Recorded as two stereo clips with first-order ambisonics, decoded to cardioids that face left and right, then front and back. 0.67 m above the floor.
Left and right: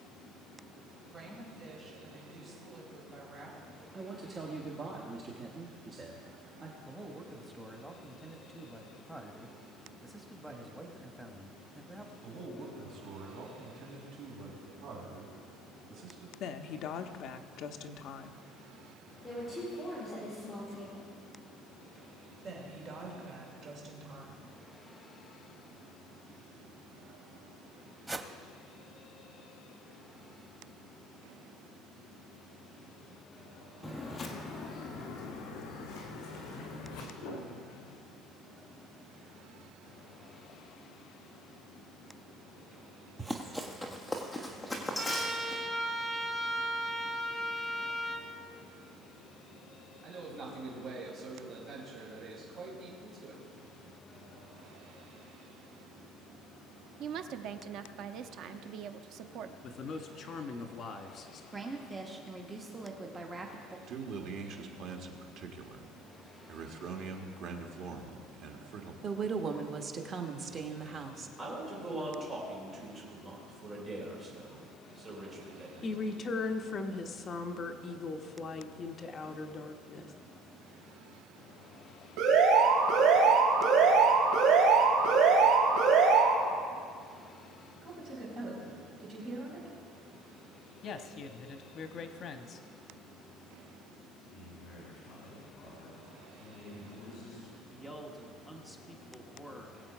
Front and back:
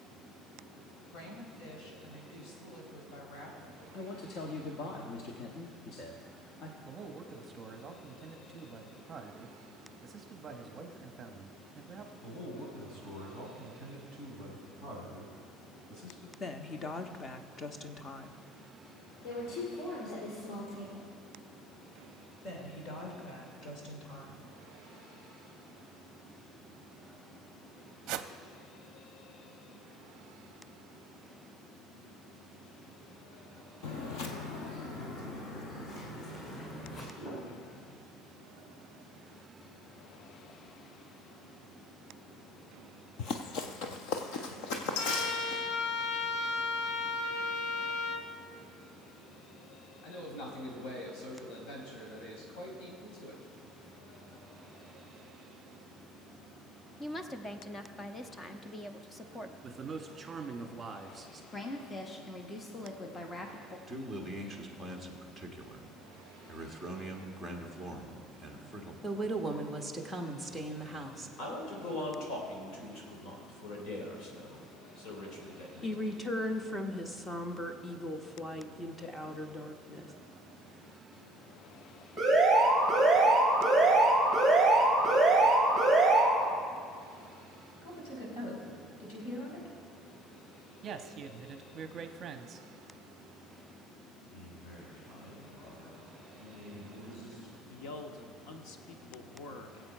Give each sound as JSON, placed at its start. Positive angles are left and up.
{"t": 1.1, "sound": "a woman speaking", "azimuth_deg": -20, "distance_m": 4.0}
{"t": 3.9, "sound": "a man speaking", "azimuth_deg": -30, "distance_m": 1.0}
{"t": 6.8, "sound": "a man speaking", "azimuth_deg": -170, "distance_m": 1.0}
{"t": 12.2, "sound": "a man speaking", "azimuth_deg": -50, "distance_m": 4.0}
{"t": 16.4, "sound": "a woman speaking", "azimuth_deg": 60, "distance_m": 0.7}
{"t": 19.2, "sound": "a woman speaking", "azimuth_deg": 10, "distance_m": 2.5}
{"t": 22.4, "sound": "a woman speaking", "azimuth_deg": -40, "distance_m": 3.0}
{"t": 28.1, "sound": "a whoosh", "azimuth_deg": -165, "distance_m": 0.6}
{"t": 33.8, "sound": "footsteps", "azimuth_deg": 0, "distance_m": 1.2}
{"t": 37.2, "sound": "a piano", "azimuth_deg": 55, "distance_m": 2.5}
{"t": 43.2, "sound": "running footsteps", "azimuth_deg": -15, "distance_m": 0.8}
{"t": 45.0, "sound": "a trumpet", "azimuth_deg": 10, "distance_m": 1.3}
{"t": 50.0, "sound": "a man speaking", "azimuth_deg": -30, "distance_m": 3.5}
{"t": 57.0, "sound": "a woman speaking", "azimuth_deg": -75, "distance_m": 0.6}
{"t": 59.6, "sound": "a man speaking", "azimuth_deg": 125, "distance_m": 1.1}
{"t": 61.5, "sound": "a woman speaking", "azimuth_deg": -40, "distance_m": 0.9}
{"t": 63.9, "sound": "a man speaking", "azimuth_deg": -85, "distance_m": 1.4}
{"t": 69.0, "sound": "a woman speaking", "azimuth_deg": -95, "distance_m": 0.9}
{"t": 71.4, "sound": "a man speaking", "azimuth_deg": -20, "distance_m": 3.0}
{"t": 75.8, "sound": "a woman speaking", "azimuth_deg": 65, "distance_m": 0.7}
{"t": 82.2, "sound": "an alarm", "azimuth_deg": -95, "distance_m": 4.0}
{"t": 87.8, "sound": "a woman speaking", "azimuth_deg": -25, "distance_m": 4.5}
{"t": 90.8, "sound": "a man speaking", "azimuth_deg": 135, "distance_m": 0.7}
{"t": 94.3, "sound": "a man speaking", "azimuth_deg": 30, "distance_m": 4.5}
{"t": 97.7, "sound": "a man speaking", "azimuth_deg": -5, "distance_m": 1.1}